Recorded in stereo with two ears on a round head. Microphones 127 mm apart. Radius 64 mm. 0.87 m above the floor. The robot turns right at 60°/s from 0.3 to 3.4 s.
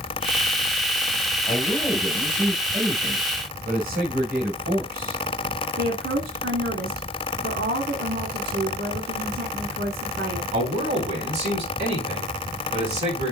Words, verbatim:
I really didn't see anything but a segregated force. They approached unnoticed, for all that the multitude were looking intently towards the fire. A whirlwind seems anything but a segregated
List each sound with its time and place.
1.5 s a man speaking: 135° left, 3.5 m; by 5.2 s 110° right, 3.5 m
5.8 s a woman speaking: 80° right, 1.8 m
10.5 s a man speaking: 50° right (ahead or behind), 5 m